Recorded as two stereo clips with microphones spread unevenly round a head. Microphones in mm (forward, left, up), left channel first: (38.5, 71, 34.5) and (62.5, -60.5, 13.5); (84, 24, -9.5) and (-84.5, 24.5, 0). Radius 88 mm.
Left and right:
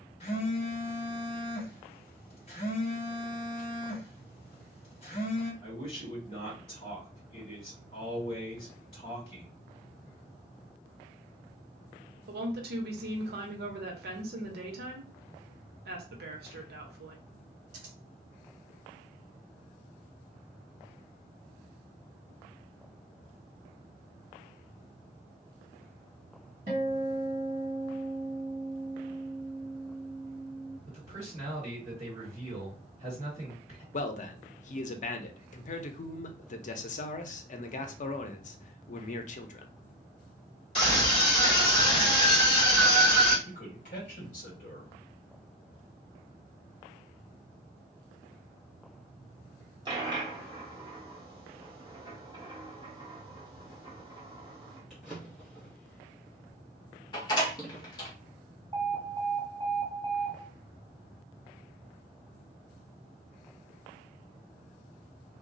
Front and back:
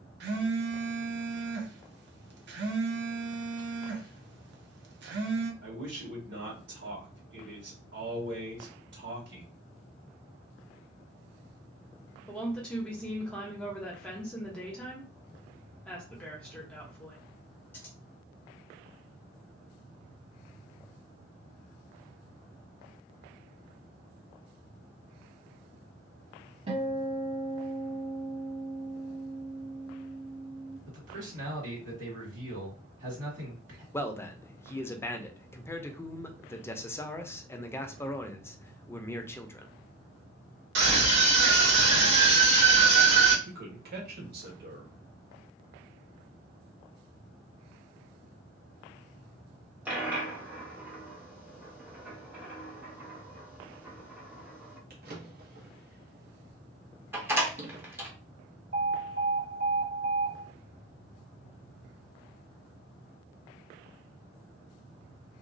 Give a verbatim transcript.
I wish it would not talk. It is always talking. But won't the two be seen climbing over that fence in the daytime? Asked the barrister doubtfully. But the personality that they reveal has nothing... Well then, he is a bandit, compared to whom the Decissaris and the Gasparones were mere children. You couldn't catch him, said Durham.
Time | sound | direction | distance
0.2 | a phone buzzing | 160° left | 0.7 m
5.6 | a man speaking | 160° left | 1.6 m
12.3 | a woman speaking | 85° right | 0.8 m
17.7 | scissors | 80° right | 0.8 m
26.7 | a guitar | 125° right | 1.3 m
30.9 | a man speaking | 160° right | 2 m
33.9 | a man speaking | 75° left | 0.5 m
40.8 | a scream | 160° left | 1.7 m
43.5 | a man speaking | 150° left | 1.2 m
49.9 | a dropped coin | 120° right | 0.9 m
54.9 | a drawer | 175° right | 1.0 m
57.1 | a door slam | 115° left | 0.8 m
58.7 | an alarm | 145° right | 1.4 m